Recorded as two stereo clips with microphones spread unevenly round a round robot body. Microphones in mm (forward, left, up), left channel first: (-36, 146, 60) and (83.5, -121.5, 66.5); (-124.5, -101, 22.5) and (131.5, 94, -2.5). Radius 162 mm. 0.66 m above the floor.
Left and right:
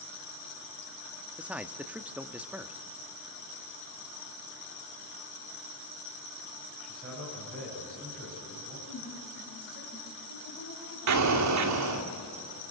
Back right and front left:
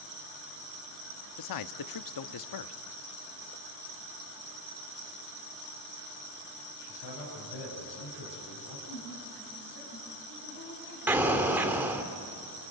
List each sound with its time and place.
1.4 s a man speaking: 150° right, 0.8 m
6.8 s a man speaking: 130° right, 5.5 m
8.9 s a woman speaking: 170° left, 4.5 m
11.1 s an explosion: 45° right, 2 m